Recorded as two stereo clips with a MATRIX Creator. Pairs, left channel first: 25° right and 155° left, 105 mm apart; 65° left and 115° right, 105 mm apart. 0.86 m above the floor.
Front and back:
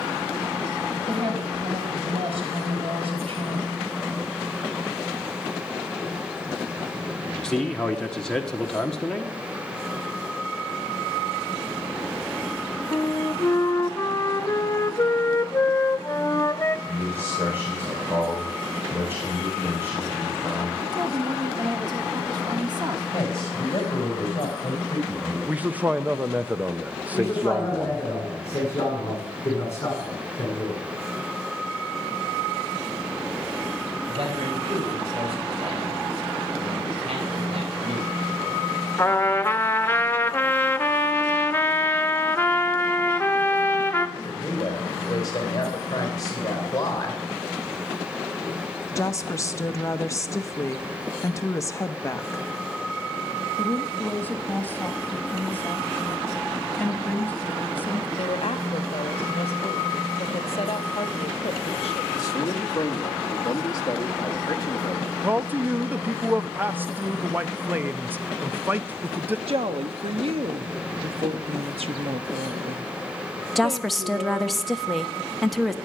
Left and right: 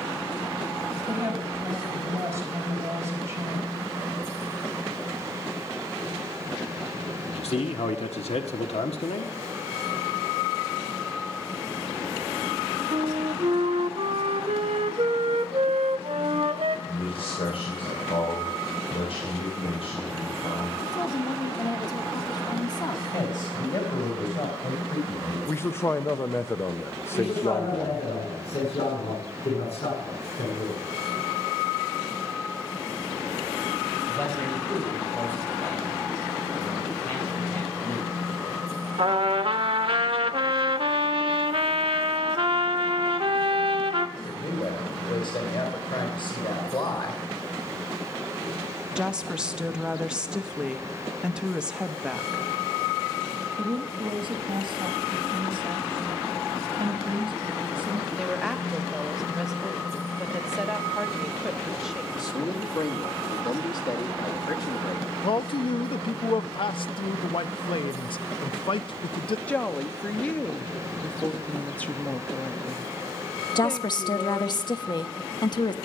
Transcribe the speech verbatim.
See how he touches his head several times tonight? These sections are called collection mediation. We shall try another method on that. Six long one. Six long one. Good enough stuff. Jasper stood rather stiffly and threw his head back. They were active fellows in this group that had set out hardly equipped with ships. Swinging framework will then be studied by friction framework. Call to you the people who have passed through the white flames and fight with the jolly for you. Jasper stood rather stiffly and threw his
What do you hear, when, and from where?
1.1 s a woman speaking: 175° right, 5 m
7.3 s a man speaking: 60° left, 1.3 m
12.9 s a flute: 85° right, 0.6 m
16.9 s a man speaking: 90° left, 4 m
20.8 s a woman speaking: 115° left, 1.8 m
23.1 s a man speaking: 20° left, 3.5 m
25.5 s a man speaking: 100° left, 0.7 m
27.1 s a man speaking: 40° left, 9 m
34.1 s a man speaking: 140° left, 4.5 m
39.0 s a trumpet: 90° right, 1.0 m
44.2 s a man speaking: 30° left, 4 m
49.0 s a woman speaking: 40° right, 0.8 m
53.6 s a woman speaking: 90° right, 1.5 m
58.2 s a woman speaking: 30° right, 1.1 m
62.1 s a man speaking: 25° left, 1.5 m
65.2 s a man speaking: 90° left, 0.6 m
69.5 s a woman speaking: 140° left, 0.9 m
73.5 s a woman speaking: 65° left, 1.1 m